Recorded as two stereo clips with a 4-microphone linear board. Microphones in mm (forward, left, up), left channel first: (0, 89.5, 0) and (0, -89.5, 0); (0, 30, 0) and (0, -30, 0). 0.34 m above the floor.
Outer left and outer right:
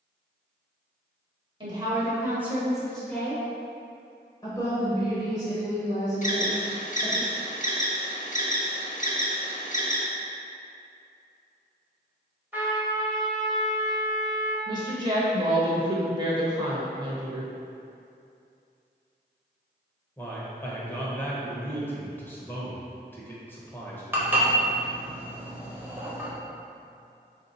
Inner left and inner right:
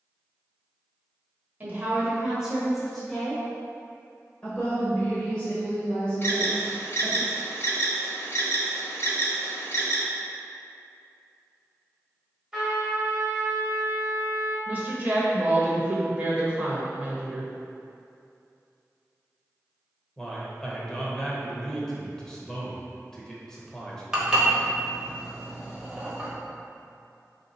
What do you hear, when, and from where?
1.6 s a woman speaking: 25° right (ahead or behind), 1.5 m; by 3.4 s 15° left (ahead or behind), 1.3 m
4.4 s a woman speaking: 20° left (ahead or behind), 1.0 m
6.2 s an alarm: 45° left (ahead or behind), 0.7 m
12.5 s a trumpet: 10° right (ahead or behind), 1.8 m
14.7 s a woman speaking: 25° right (ahead or behind), 0.9 m
20.2 s a man speaking: 10° left (ahead or behind), 1.0 m
24.1 s dishes clattering: 10° right (ahead or behind), 1.0 m